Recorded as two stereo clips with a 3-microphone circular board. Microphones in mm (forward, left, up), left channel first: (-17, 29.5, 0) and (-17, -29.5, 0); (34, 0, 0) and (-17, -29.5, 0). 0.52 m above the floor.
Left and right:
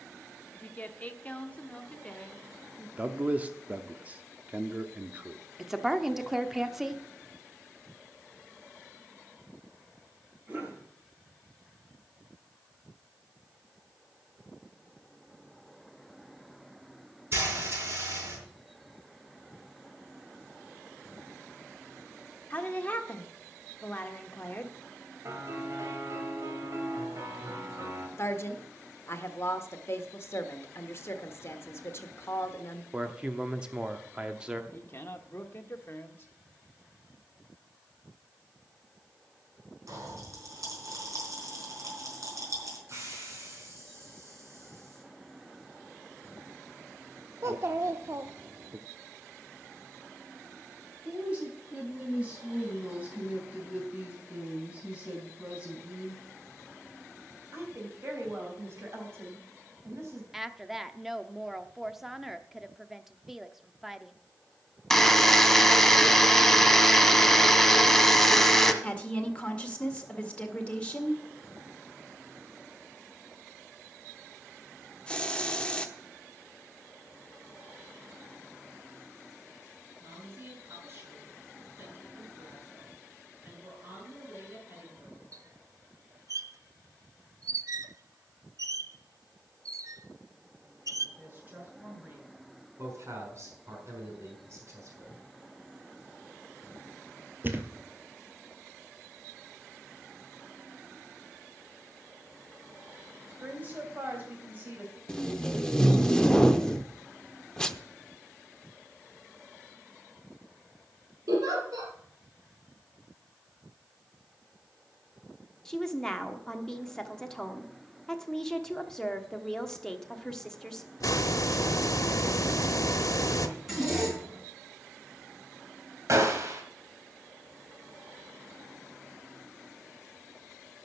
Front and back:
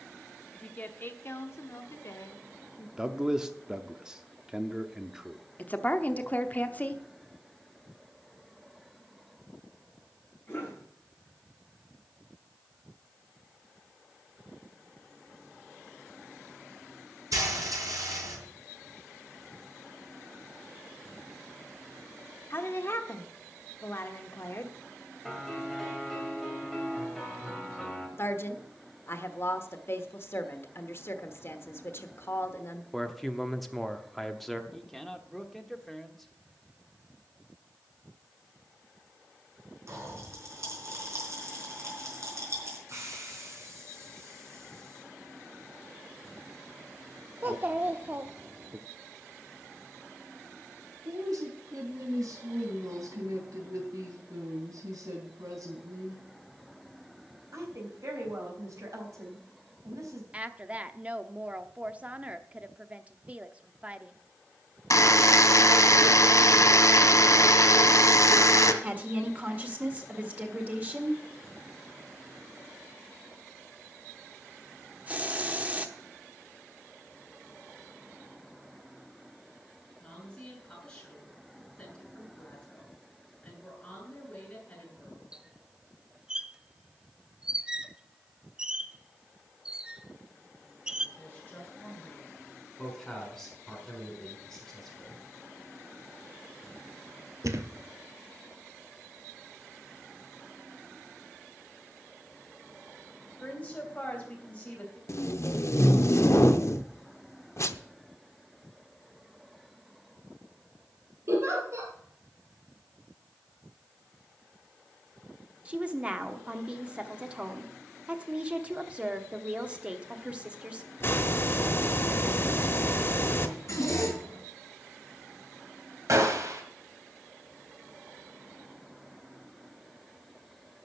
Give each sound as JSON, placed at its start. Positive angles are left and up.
{"t": 0.5, "sound": "a woman speaking", "azimuth_deg": 75, "distance_m": 0.8}
{"t": 3.0, "sound": "a man speaking", "azimuth_deg": -85, "distance_m": 0.7}
{"t": 5.6, "sound": "a woman speaking", "azimuth_deg": -10, "distance_m": 0.8}
{"t": 10.5, "sound": "a cough", "azimuth_deg": -30, "distance_m": 6.0}
{"t": 17.3, "sound": "frying", "azimuth_deg": -135, "distance_m": 6.0}
{"t": 22.5, "sound": "a woman speaking", "azimuth_deg": 40, "distance_m": 1.4}
{"t": 25.2, "sound": "a piano", "azimuth_deg": -55, "distance_m": 2.5}
{"t": 28.2, "sound": "a woman speaking", "azimuth_deg": 60, "distance_m": 1.2}
{"t": 32.9, "sound": "a man speaking", "azimuth_deg": -55, "distance_m": 0.9}
{"t": 34.7, "sound": "a man speaking", "azimuth_deg": 120, "distance_m": 1.2}
{"t": 39.9, "sound": "a pop", "azimuth_deg": -115, "distance_m": 4.0}
{"t": 42.9, "sound": "a hiss", "azimuth_deg": -120, "distance_m": 4.0}
{"t": 47.4, "sound": "a child speaking", "azimuth_deg": -100, "distance_m": 0.5}
{"t": 51.0, "sound": "a woman speaking", "azimuth_deg": -155, "distance_m": 4.0}
{"t": 57.5, "sound": "a woman speaking", "azimuth_deg": -130, "distance_m": 4.0}
{"t": 60.3, "sound": "a woman speaking", "azimuth_deg": -165, "distance_m": 0.7}
{"t": 64.9, "sound": "a buzzer", "azimuth_deg": 5, "distance_m": 1.0}
{"t": 68.8, "sound": "a woman speaking", "azimuth_deg": 155, "distance_m": 1.8}
{"t": 75.1, "sound": "a hiss", "azimuth_deg": 155, "distance_m": 1.0}
{"t": 80.0, "sound": "a woman speaking", "azimuth_deg": -40, "distance_m": 6.5}
{"t": 85.3, "sound": "a squeak", "azimuth_deg": -75, "distance_m": 0.5}
{"t": 91.2, "sound": "a woman speaking", "azimuth_deg": -30, "distance_m": 6.5}
{"t": 92.8, "sound": "a man speaking", "azimuth_deg": -50, "distance_m": 5.5}
{"t": 97.4, "sound": "a thud", "azimuth_deg": -140, "distance_m": 1.0}
{"t": 103.4, "sound": "a woman speaking", "azimuth_deg": -35, "distance_m": 3.5}
{"t": 105.1, "sound": "tape being pulled", "azimuth_deg": 15, "distance_m": 0.7}
{"t": 111.3, "sound": "a giggle", "azimuth_deg": -110, "distance_m": 3.0}
{"t": 115.7, "sound": "a woman speaking", "azimuth_deg": 165, "distance_m": 1.1}
{"t": 121.0, "sound": "a hiss", "azimuth_deg": 75, "distance_m": 1.2}
{"t": 123.6, "sound": "a zipper", "azimuth_deg": -5, "distance_m": 4.5}
{"t": 126.1, "sound": "a gunshot", "azimuth_deg": -120, "distance_m": 2.0}